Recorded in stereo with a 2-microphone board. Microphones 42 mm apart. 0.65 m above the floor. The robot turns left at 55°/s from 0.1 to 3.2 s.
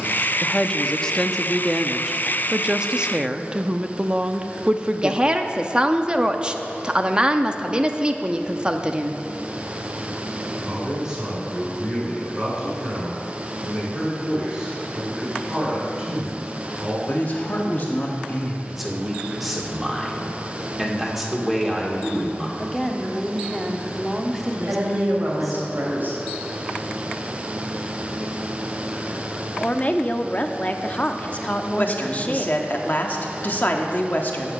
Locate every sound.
0.4 s a woman speaking: 25° left (ahead or behind), 0.6 m; by 5.4 s 25° right (ahead or behind), 0.6 m
5.0 s a woman speaking: 25° right (ahead or behind), 0.7 m
10.7 s a man speaking: 15° right (ahead or behind), 5.5 m
17.1 s a man speaking: 40° left (ahead or behind), 1.6 m
18.7 s a man speaking: 5° right (ahead or behind), 2 m
22.6 s a woman speaking: centre (ahead or behind), 1.5 m
24.6 s a woman speaking: 50° right (ahead or behind), 4 m
29.6 s a woman speaking: 35° left (ahead or behind), 0.8 m
31.8 s a man speaking: 40° left (ahead or behind), 1.3 m